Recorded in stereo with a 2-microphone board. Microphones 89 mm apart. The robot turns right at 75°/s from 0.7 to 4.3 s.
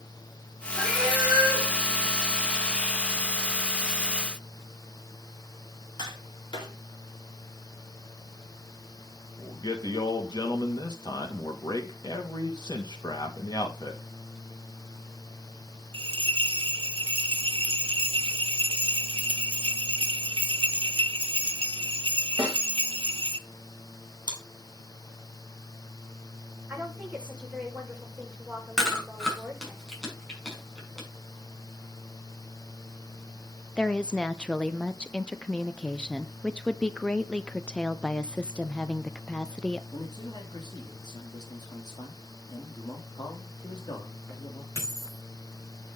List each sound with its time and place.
0.8 s a cat meowing: 170° left, 3 m; by 1.7 s 120° right, 3 m
6.0 s tapping: 60° left (ahead or behind), 4 m
9.4 s a man speaking: 55° left (ahead or behind), 2.0 m
15.9 s a bell: 90° right, 0.6 m
22.4 s a snare drum: 10° right (ahead or behind), 3.5 m
24.3 s chewing: 60° left (ahead or behind), 3 m
26.7 s a woman speaking: 15° right (ahead or behind), 5 m
28.8 s chewing: 5° left (ahead or behind), 4.5 m
33.8 s a woman speaking: 10° left (ahead or behind), 0.6 m
39.9 s a man speaking: 50° left (ahead or behind), 3 m
44.8 s a dropped coin: 35° left (ahead or behind), 5.5 m